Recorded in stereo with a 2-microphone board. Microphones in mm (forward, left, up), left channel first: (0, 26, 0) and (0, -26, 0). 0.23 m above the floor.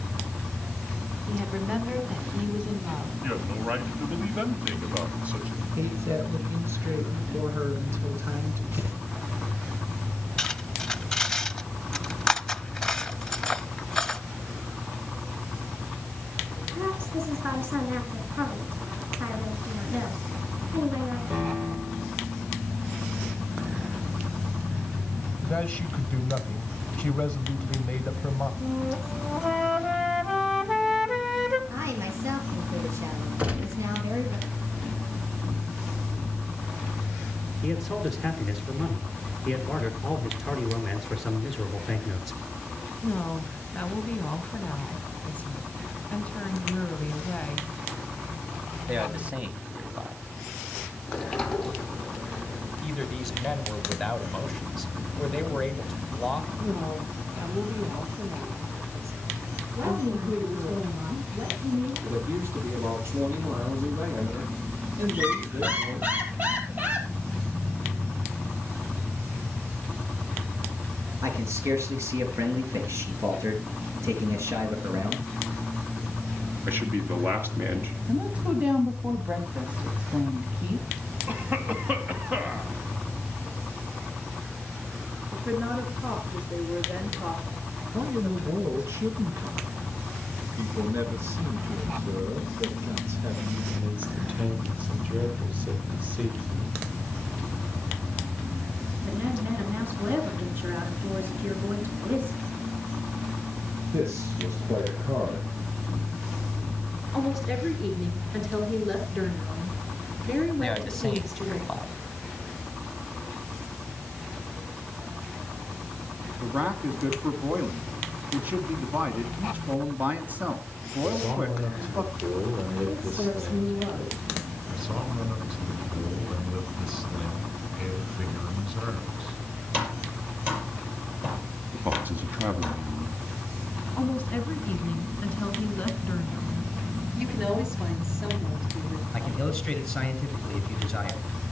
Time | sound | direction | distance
1.3 | a woman speaking | 20° right (ahead or behind) | 2 m
3.2 | a man speaking | 25° right (ahead or behind) | 1.5 m
5.8 | a woman speaking | 55° right (ahead or behind) | 3 m
8.7 | tearing paper | 40° right (ahead or behind) | 5.5 m
10.4 | cutlery clinking | 10° left (ahead or behind) | 0.5 m
16.8 | a woman speaking | 50° right (ahead or behind) | 3.5 m
21.3 | a piano | 35° right (ahead or behind) | 8 m
25.4 | a man speaking | 15° left (ahead or behind) | 1.2 m
28.6 | a flute | 10° right (ahead or behind) | 1.0 m
31.7 | a woman speaking | 65° right (ahead or behind) | 4.5 m
33.4 | a gunshot | 30° right (ahead or behind) | 2.5 m
37.6 | a man speaking | centre (ahead or behind) | 3 m
43.0 | a woman speaking | 25° left (ahead or behind) | 1.4 m
48.9 | a man speaking | 30° right (ahead or behind) | 1.3 m
51.1 | a sliding door | 10° left (ahead or behind) | 1.8 m
52.8 | a man speaking | centre (ahead or behind) | 1.5 m
56.6 | a woman speaking | 65° right (ahead or behind) | 4.5 m
59.8 | a woman speaking | 65° right (ahead or behind) | 4 m
62.0 | a man speaking | 55° right (ahead or behind) | 9 m
65.1 | a squeak | 35° right (ahead or behind) | 3 m
71.2 | a man speaking | 65° right (ahead or behind) | 4.5 m
76.7 | a man speaking | 45° right (ahead or behind) | 3 m
78.1 | a woman speaking | 30° right (ahead or behind) | 1.9 m
81.3 | a cough | 35° right (ahead or behind) | 1.8 m
85.3 | a woman speaking | 25° right (ahead or behind) | 4.5 m
87.9 | a man speaking | 55° right (ahead or behind) | 2.5 m
93.7 | a man speaking | 30° right (ahead or behind) | 4.5 m
99.0 | a woman speaking | 45° right (ahead or behind) | 3 m
103.9 | a man speaking | 60° right (ahead or behind) | 5 m
107.1 | a woman speaking | 5° right (ahead or behind) | 3 m
110.6 | a man speaking | 10° left (ahead or behind) | 1.5 m
116.4 | a man speaking | 35° right (ahead or behind) | 1.7 m
121.0 | a man speaking | 35° right (ahead or behind) | 4.5 m
122.9 | a woman speaking | 55° right (ahead or behind) | 6.5 m
124.7 | a man speaking | 15° right (ahead or behind) | 2.5 m
129.7 | tapping | 30° right (ahead or behind) | 5 m
131.7 | a man speaking | 35° right (ahead or behind) | 1.5 m
134.0 | a woman speaking | 30° left (ahead or behind) | 1.8 m
137.2 | a woman speaking | 15° right (ahead or behind) | 5 m
139.1 | a man speaking | 10° left (ahead or behind) | 3.5 m